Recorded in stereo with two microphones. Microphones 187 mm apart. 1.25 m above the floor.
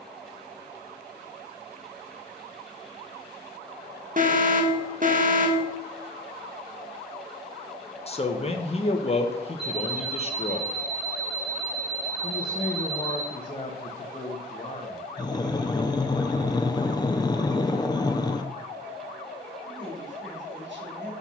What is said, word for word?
So when he awoke, he could only destroy. And the same remark is applicable to Adam. Maybe translation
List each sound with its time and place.
4.2 s an alarm: 45° right (ahead or behind), 1.7 m
8.1 s a man speaking: 35° left (ahead or behind), 1.1 m
9.6 s an alarm clock: 65° right (ahead or behind), 4 m
12.2 s a man speaking: 30° left (ahead or behind), 1.2 m
15.2 s breathing: 20° left (ahead or behind), 0.6 m
19.6 s a woman speaking: 85° right, 5 m